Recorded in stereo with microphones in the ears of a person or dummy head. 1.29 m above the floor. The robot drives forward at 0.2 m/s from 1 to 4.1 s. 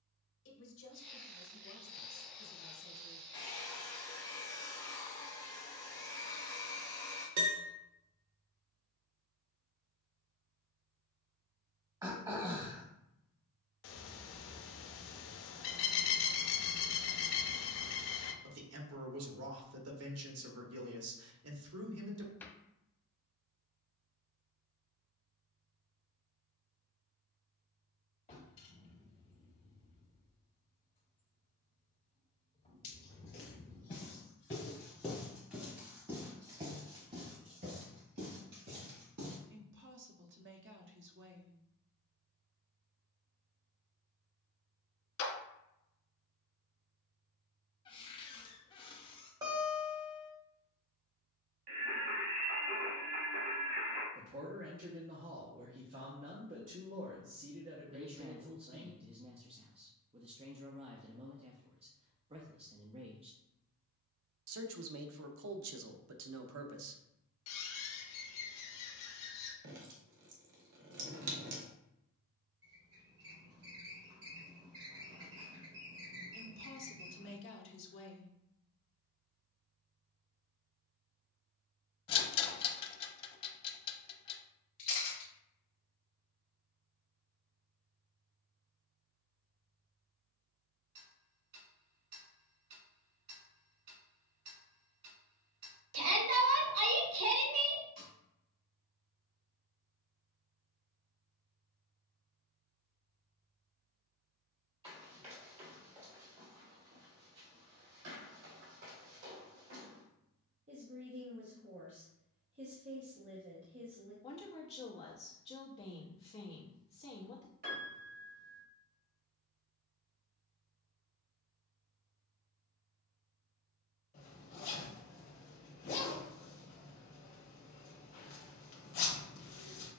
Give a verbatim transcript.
It was just because he was thus, Isabel said to herself. But the emperor was wroth at the vengeance of Virgilius, and threw him into Impossible to make out his way. The porter entered in the hall, where he found none but two lords seated at a great Each man table. Pulled suddenly to his master's house, where the stranger arrived in a moment afterwards, breathless and enraged. Search was made for a cold chisel, but to no purpose. Impossible to make out his way. Ten dollars? Are you kidding me? His breathing was hoarse, his face livid, his lips... Wonder where Jill was. Jill Bane, Fane, Sane, what the...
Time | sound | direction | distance
0.5 | a woman speaking | 70° left (ahead or behind) | 1.9 m
3.3 | a hair dryer | 20° left (ahead or behind) | 0.9 m
7.4 | a piano | 55° right (ahead or behind) | 0.7 m
12.0 | throat clearing | 20° right (ahead or behind) | 0.7 m
13.8 | a bird | 65° left (ahead or behind) | 0.7 m
18.4 | a man speaking | 80° right | 1.2 m
22.4 | a cupboard door | 15° left (ahead or behind) | 0.6 m
28.3 | a drawer | 30° left (ahead or behind) | 2.0 m
32.8 | footsteps | 50° left (ahead or behind) | 1.8 m
39.5 | a woman speaking | 60° right (ahead or behind) | 0.9 m
45.2 | a clap | 75° left (ahead or behind) | 1.5 m
47.9 | a cupboard door | 25° left (ahead or behind) | 0.5 m
49.4 | a guitar | 20° right (ahead or behind) | 1.6 m
51.7 | singing | 70° right (ahead or behind) | 1.7 m
54.1 | a man speaking | 45° right (ahead or behind) | 1.0 m
57.9 | a man speaking | 30° right (ahead or behind) | 0.5 m
64.5 | a man speaking | 80° right | 0.7 m
67.5 | a bird | 70° left (ahead or behind) | 0.9 m
69.6 | dripping | 60° right (ahead or behind) | 0.8 m
72.6 | a squeak | 55° right (ahead or behind) | 1.6 m
76.3 | a woman speaking | 70° left (ahead or behind) | 1.1 m
82.1 | a rattle | 35° left (ahead or behind) | 0.6 m
84.8 | a camera shutter | 35° left (ahead or behind) | 1.6 m
91.0 | ticking | 60° right (ahead or behind) | 1.4 m
95.9 | a shout | 80° right | 1.5 m
98.0 | a snare drum | 55° right (ahead or behind) | 2 m
104.8 | running footsteps | 25° right (ahead or behind) | 1.7 m
110.7 | a woman speaking | 40° right (ahead or behind) | 0.9 m
114.2 | a woman speaking | 30° left (ahead or behind) | 1.3 m
117.6 | a piano | 55° right (ahead or behind) | 2.0 m
124.1 | a zipper | 45° left (ahead or behind) | 1.1 m